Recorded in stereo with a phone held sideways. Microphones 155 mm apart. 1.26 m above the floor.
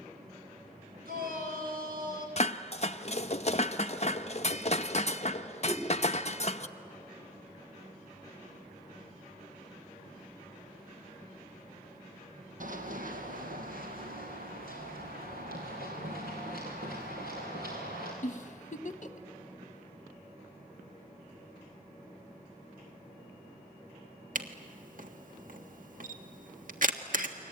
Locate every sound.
1.0 s a shout: 70° right (ahead or behind), 6 m
2.4 s dishes clattering: 45° left (ahead or behind), 0.7 m
5.7 s a whoosh: centre (ahead or behind), 3.5 m
12.6 s running footsteps: 60° right (ahead or behind), 2.5 m; by 18.1 s 75° right (ahead or behind), 6.5 m
18.2 s a giggle: 50° left (ahead or behind), 1.2 m
24.4 s a camera shutter: 60° right (ahead or behind), 1.5 m